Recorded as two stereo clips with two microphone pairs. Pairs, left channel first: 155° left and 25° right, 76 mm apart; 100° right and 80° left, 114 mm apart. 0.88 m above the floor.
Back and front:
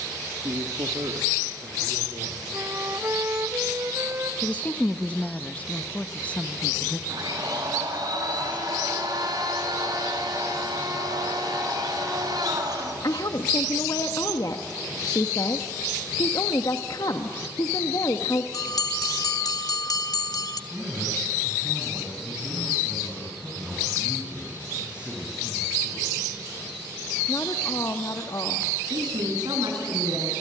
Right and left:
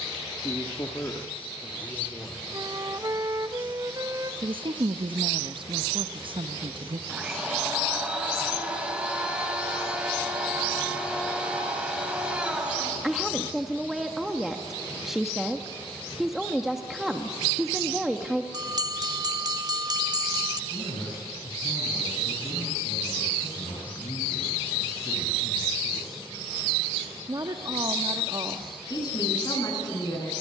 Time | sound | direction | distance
0.4 | a man speaking | 55° right | 1.7 m
2.5 | a flute | 20° left | 1.1 m
4.4 | a woman speaking | 90° left | 1.0 m
7.1 | a blender | 5° right | 7 m
13.0 | a woman speaking | 165° left | 1.3 m
18.5 | a bell | 130° left | 1.0 m
20.7 | a man speaking | 105° right | 6.5 m
27.3 | a woman speaking | 125° left | 1.6 m
28.9 | a woman speaking | 55° right | 9 m